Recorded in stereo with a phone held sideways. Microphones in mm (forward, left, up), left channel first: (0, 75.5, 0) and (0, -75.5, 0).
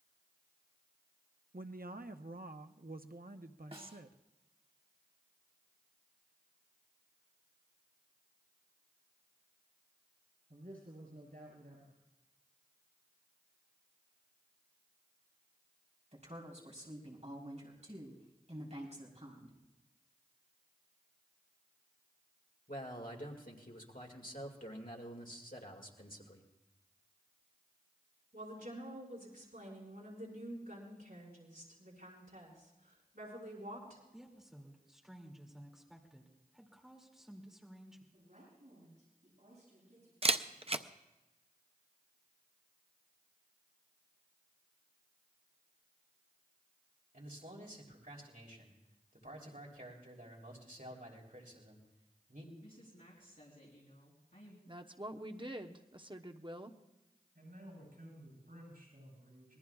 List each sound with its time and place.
1.5 s a woman speaking: 75° right (ahead or behind), 0.8 m
3.7 s a snare drum: 40° right (ahead or behind), 1.6 m
10.5 s a man speaking: 75° right (ahead or behind), 4 m
16.1 s a woman speaking: 50° right (ahead or behind), 4 m
22.7 s a man speaking: 70° left (ahead or behind), 2 m
28.3 s a woman speaking: 80° right, 5.5 m
34.1 s a woman speaking: 5° right (ahead or behind), 2.5 m
38.1 s a woman speaking: 60° right (ahead or behind), 9 m
40.2 s a camera shutter: 40° right (ahead or behind), 0.5 m
47.1 s a man speaking: 65° right (ahead or behind), 3 m
52.6 s a woman speaking: 65° left (ahead or behind), 3.5 m
54.7 s a woman speaking: 35° right (ahead or behind), 0.9 m
57.4 s a man speaking: 85° right, 8.5 m